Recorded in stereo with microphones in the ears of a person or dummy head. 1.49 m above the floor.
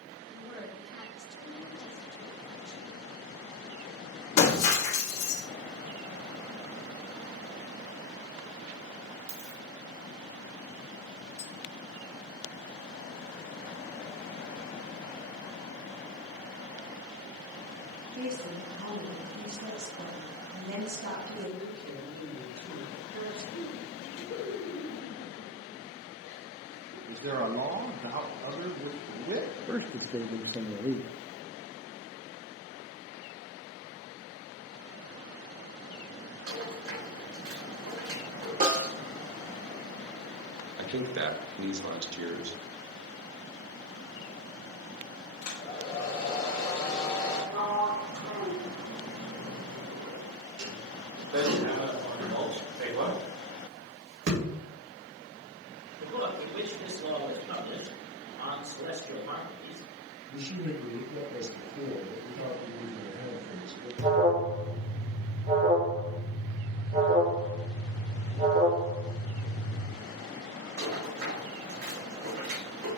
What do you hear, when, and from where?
0.3 s a woman speaking: 5° left (ahead or behind), 3.5 m
4.4 s breaking glass: 50° left (ahead or behind), 3 m
9.3 s a dropped coin: 50° right (ahead or behind), 1.9 m
11.4 s tapping: 15° left (ahead or behind), 0.6 m
18.1 s a woman speaking: 70° right (ahead or behind), 3.5 m
21.6 s a man speaking: 65° right (ahead or behind), 2 m
23.5 s laughter: 65° left (ahead or behind), 1.4 m
27.1 s a man speaking: 45° right (ahead or behind), 0.7 m
29.7 s a man speaking: 10° right (ahead or behind), 0.5 m
36.5 s a rattle: 80° right, 3 m
38.6 s a snare drum: 40° right (ahead or behind), 1.7 m
40.8 s a man speaking: 65° right (ahead or behind), 0.9 m
45.4 s a hair dryer: 45° left (ahead or behind), 3 m
47.5 s a sliding door: 75° right (ahead or behind), 1.9 m
51.3 s hammering: 65° right (ahead or behind), 2.5 m
56.0 s a man speaking: 70° right (ahead or behind), 3 m
60.3 s a man speaking: 85° right, 4 m
64.0 s an alarm: 35° right (ahead or behind), 0.9 m
70.8 s a rattle: 60° right (ahead or behind), 3.5 m